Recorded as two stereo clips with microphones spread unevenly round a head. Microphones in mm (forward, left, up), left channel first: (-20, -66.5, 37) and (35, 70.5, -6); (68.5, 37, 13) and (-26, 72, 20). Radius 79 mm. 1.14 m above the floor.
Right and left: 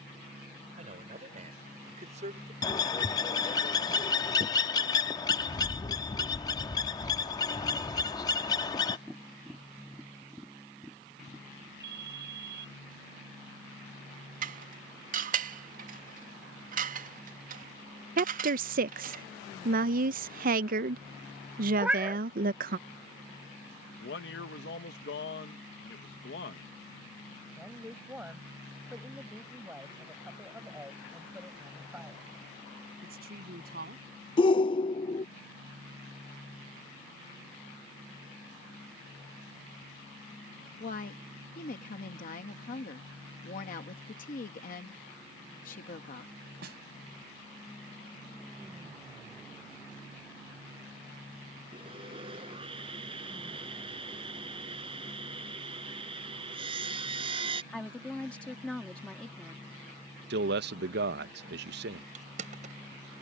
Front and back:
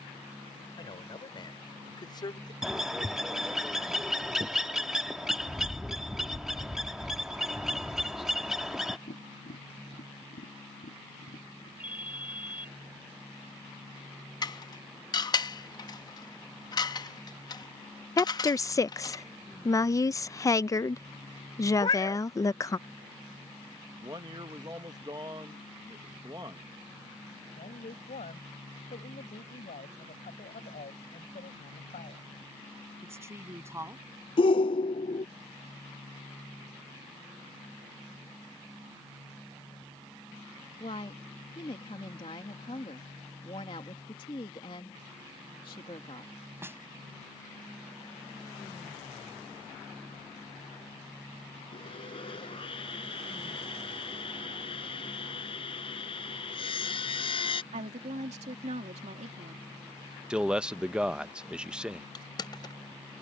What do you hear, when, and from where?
0.8 s a man speaking: 20° left; by 2.5 s 25° left
2.6 s a bird: 120° right
9.1 s tapping: 25° right
11.8 s a ringtone: 85° left
14.4 s dishes clattering: 25° left
18.2 s a woman speaking: 40° left
21.8 s a cat meowing: 30° right
24.0 s a man speaking: 135° right
27.6 s a woman speaking: 15° right
33.0 s a woman speaking: 95° left
34.4 s a shout: 45° right
40.8 s a woman speaking: 75° right
46.6 s a snare drum: 95° left
51.7 s sawing: 10° left
57.7 s a woman speaking: 160° left
60.3 s a man speaking: 80° left
62.1 s crushing: 20° left